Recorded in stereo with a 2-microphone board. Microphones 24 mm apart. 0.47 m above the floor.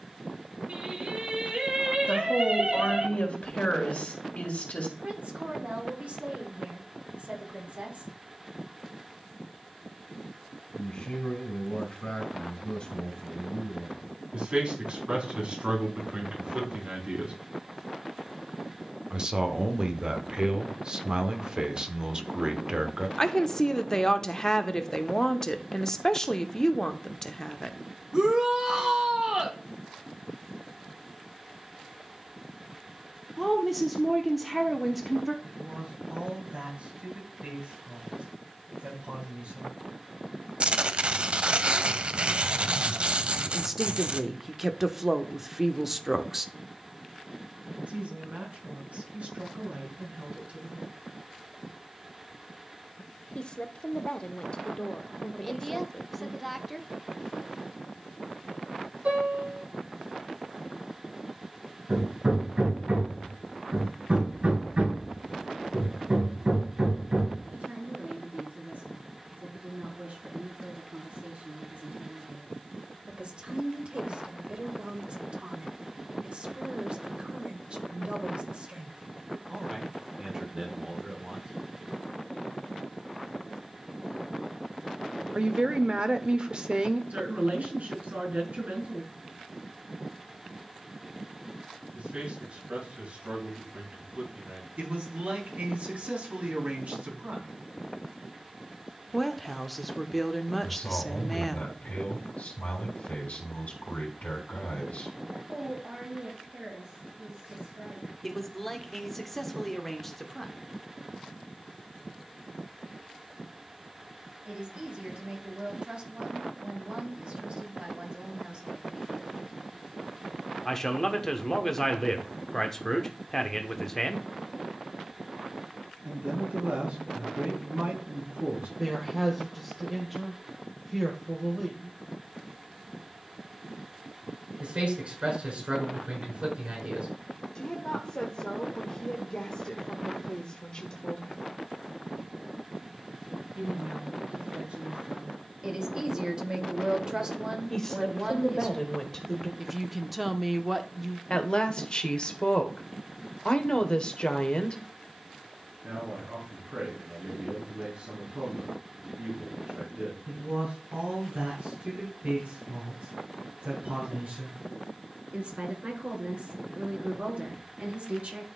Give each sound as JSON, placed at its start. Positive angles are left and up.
{"t": 0.7, "sound": "singing", "side_deg": -65, "distance_m": 5.5}
{"t": 2.1, "sound": "a woman speaking", "side_deg": 70, "distance_m": 3.0}
{"t": 5.0, "sound": "a woman speaking", "side_deg": -70, "distance_m": 4.5}
{"t": 10.8, "sound": "a man speaking", "side_deg": 45, "distance_m": 3.0}
{"t": 14.3, "sound": "a man speaking", "side_deg": -45, "distance_m": 3.5}
{"t": 19.1, "sound": "a man speaking", "side_deg": -35, "distance_m": 1.2}
{"t": 23.2, "sound": "a woman speaking", "side_deg": 20, "distance_m": 0.8}
{"t": 28.1, "sound": "a shout", "side_deg": -35, "distance_m": 1.3}
{"t": 33.4, "sound": "a woman speaking", "side_deg": -5, "distance_m": 0.9}
{"t": 35.4, "sound": "a man speaking", "side_deg": -55, "distance_m": 6.0}
{"t": 40.6, "sound": "tearing paper", "side_deg": -45, "distance_m": 0.6}
{"t": 43.5, "sound": "a woman speaking", "side_deg": -15, "distance_m": 0.8}
{"t": 47.9, "sound": "a woman speaking", "side_deg": -65, "distance_m": 4.0}
{"t": 53.4, "sound": "a woman speaking", "side_deg": 40, "distance_m": 0.9}
{"t": 55.3, "sound": "a woman speaking", "side_deg": 0, "distance_m": 1.1}
{"t": 59.0, "sound": "a piano", "side_deg": -60, "distance_m": 6.0}
{"t": 61.9, "sound": "hammering", "side_deg": -55, "distance_m": 6.5}
{"t": 67.5, "sound": "a woman speaking", "side_deg": -75, "distance_m": 4.5}
{"t": 73.1, "sound": "a woman speaking", "side_deg": -45, "distance_m": 1.7}
{"t": 79.5, "sound": "a man speaking", "side_deg": -25, "distance_m": 1.6}
{"t": 85.3, "sound": "a woman speaking", "side_deg": -40, "distance_m": 0.9}
{"t": 87.1, "sound": "a woman speaking", "side_deg": -80, "distance_m": 4.5}
{"t": 91.9, "sound": "a man speaking", "side_deg": -55, "distance_m": 7.0}
{"t": 94.8, "sound": "a man speaking", "side_deg": -75, "distance_m": 4.0}
{"t": 99.1, "sound": "a woman speaking", "side_deg": 0, "distance_m": 0.8}
{"t": 100.6, "sound": "a man speaking", "side_deg": 70, "distance_m": 3.5}
{"t": 105.3, "sound": "a woman speaking", "side_deg": -70, "distance_m": 3.0}
{"t": 108.2, "sound": "a man speaking", "side_deg": 5, "distance_m": 1.3}
{"t": 114.5, "sound": "a woman speaking", "side_deg": -45, "distance_m": 3.5}
{"t": 120.7, "sound": "a man speaking", "side_deg": 15, "distance_m": 1.1}
{"t": 126.0, "sound": "a man speaking", "side_deg": -80, "distance_m": 3.5}
{"t": 128.8, "sound": "a man speaking", "side_deg": -10, "distance_m": 1.5}
{"t": 134.6, "sound": "a man speaking", "side_deg": -50, "distance_m": 4.5}
{"t": 137.6, "sound": "a woman speaking", "side_deg": 35, "distance_m": 1.3}
{"t": 143.6, "sound": "a woman speaking", "side_deg": -65, "distance_m": 6.0}
{"t": 145.6, "sound": "a woman speaking", "side_deg": -30, "distance_m": 1.9}
{"t": 147.7, "sound": "a woman speaking", "side_deg": 15, "distance_m": 2.0}
{"t": 149.6, "sound": "a woman speaking", "side_deg": -5, "distance_m": 0.7}
{"t": 151.3, "sound": "a woman speaking", "side_deg": 40, "distance_m": 1.2}
{"t": 155.8, "sound": "a man speaking", "side_deg": -70, "distance_m": 4.0}
{"t": 160.3, "sound": "a man speaking", "side_deg": -80, "distance_m": 4.0}
{"t": 165.3, "sound": "a woman speaking", "side_deg": -75, "distance_m": 5.0}